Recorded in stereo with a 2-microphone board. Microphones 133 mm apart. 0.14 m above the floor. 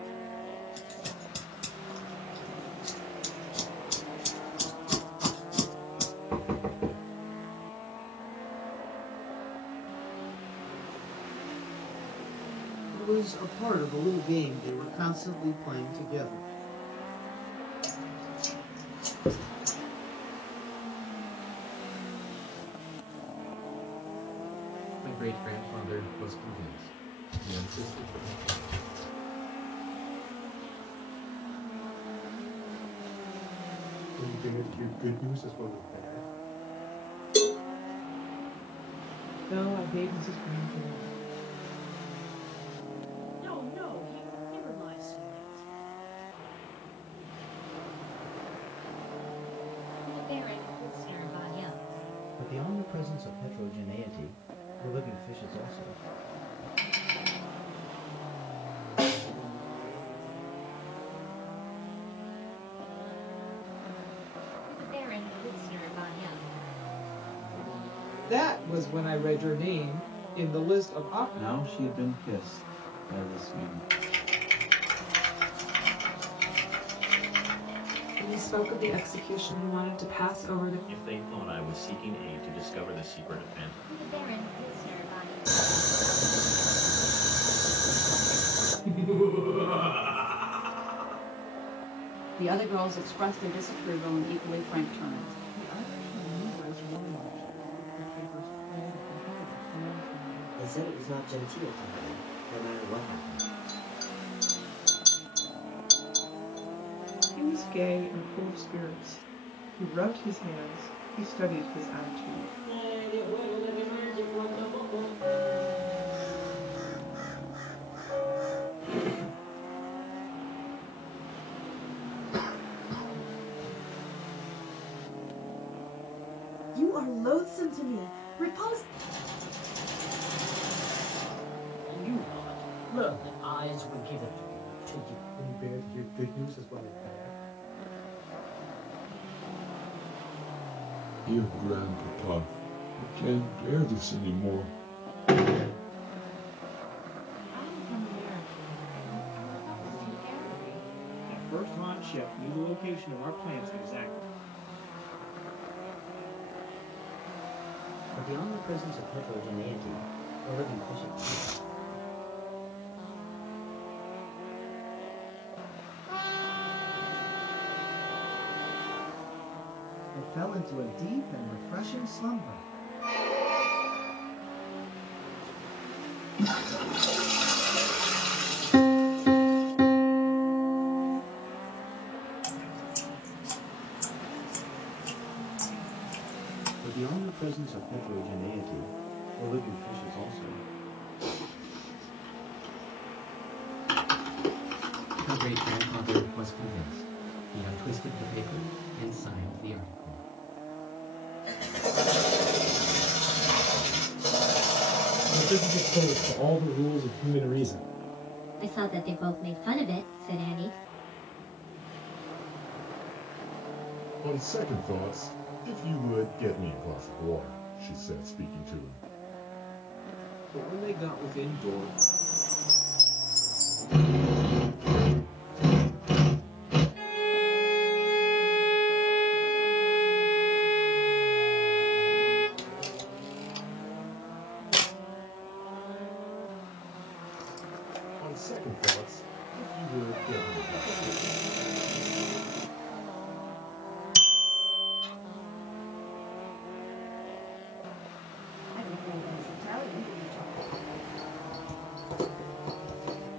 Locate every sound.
0.8 s scissors: 45° left (ahead or behind), 1.8 m
6.3 s knocking: 10° right (ahead or behind), 1.1 m
12.9 s a man speaking: 35° left (ahead or behind), 1.3 m
17.8 s dripping: 40° left (ahead or behind), 0.8 m
19.2 s writing: 5° left (ahead or behind), 0.8 m
25.0 s a man speaking: 5° right (ahead or behind), 1.8 m
27.3 s sawing: 25° left (ahead or behind), 1.9 m
34.2 s a man speaking: 35° left (ahead or behind), 1.3 m
37.4 s a cowbell: 15° left (ahead or behind), 1.0 m
39.5 s a woman speaking: 10° left (ahead or behind), 1.1 m
43.4 s a woman speaking: 15° right (ahead or behind), 1.5 m
50.0 s a woman speaking: 40° left (ahead or behind), 1.5 m
52.4 s a man speaking: 30° right (ahead or behind), 1.4 m
56.8 s tapping: 10° right (ahead or behind), 1.7 m
59.0 s a snare drum: 20° left (ahead or behind), 1.2 m
64.7 s a woman speaking: 10° right (ahead or behind), 1.6 m
68.3 s a woman speaking: 25° right (ahead or behind), 1.2 m
71.4 s a man speaking: 10° left (ahead or behind), 1.2 m
73.9 s typing on a keyboard: 40° left (ahead or behind), 1.7 m
78.2 s a woman speaking: 35° left (ahead or behind), 2.0 m
80.9 s a man speaking: 5° right (ahead or behind), 1.2 m
83.9 s a woman speaking: 20° left (ahead or behind), 1.7 m
85.5 s boiling: 30° left (ahead or behind), 1.4 m
88.8 s laughter: 10° right (ahead or behind), 1.6 m
92.4 s a woman speaking: 20° right (ahead or behind), 1.1 m
95.6 s a woman speaking: 25° left (ahead or behind), 1.6 m
100.6 s a man speaking: 15° right (ahead or behind), 1.3 m
103.4 s a clink: 30° left (ahead or behind), 0.8 m
107.4 s a woman speaking: 10° right (ahead or behind), 1.5 m
112.7 s laughter: 45° left (ahead or behind), 1.4 m
115.2 s a bell: 25° right (ahead or behind), 1.4 m
118.8 s a drawer: 5° right (ahead or behind), 1.1 m
122.3 s a cough: 30° right (ahead or behind), 1.5 m
126.8 s a woman speaking: 25° left (ahead or behind), 1.3 m
128.9 s keys jangling: 35° left (ahead or behind), 1.5 m
131.9 s a man speaking: 20° left (ahead or behind), 1.8 m
135.4 s a man speaking: 30° left (ahead or behind), 1.5 m
141.3 s a man speaking: 25° right (ahead or behind), 1.4 m
145.3 s a gunshot: 5° left (ahead or behind), 0.9 m
147.5 s a woman speaking: 15° right (ahead or behind), 1.8 m
151.3 s a man speaking: 25° left (ahead or behind), 1.2 m
158.2 s a man speaking: 15° right (ahead or behind), 1.2 m
161.2 s tearing paper: 20° left (ahead or behind), 1.2 m
166.1 s a trumpet: 35° left (ahead or behind), 0.6 m
170.1 s a man speaking: 25° left (ahead or behind), 2 m
173.0 s a squeak: 60° left (ahead or behind), 1.1 m
176.4 s a toilet flushing: 5° left (ahead or behind), 1.1 m
178.7 s a piano: 25° right (ahead or behind), 0.5 m
182.4 s dripping: 15° left (ahead or behind), 0.5 m
186.8 s a man speaking: 25° right (ahead or behind), 1.1 m
191.2 s typing on a keyboard: 25° left (ahead or behind), 1.2 m
195.3 s a man speaking: 25° right (ahead or behind), 1.8 m
201.5 s a drill: 50° left (ahead or behind), 1.6 m
205.3 s a man speaking: 25° left (ahead or behind), 2 m
208.6 s a woman speaking: 10° left (ahead or behind), 1.8 m
214.2 s a man speaking: 20° left (ahead or behind), 1.7 m
220.5 s a man speaking: 25° left (ahead or behind), 1.2 m
222.0 s a chime: 5° right (ahead or behind), 1.2 m
223.9 s a drill: centre (ahead or behind), 1.1 m
227.0 s a violin: 75° left (ahead or behind), 1.0 m
232.6 s a camera shutter: 40° left (ahead or behind), 0.6 m
238.2 s a man speaking: 30° left (ahead or behind), 1.6 m
240.1 s a squeak: 35° right (ahead or behind), 1.2 m
244.2 s a bell: 75° right (ahead or behind), 0.6 m
248.7 s a woman speaking: 25° right (ahead or behind), 1.3 m
250.6 s keys jangling: 40° left (ahead or behind), 1.6 m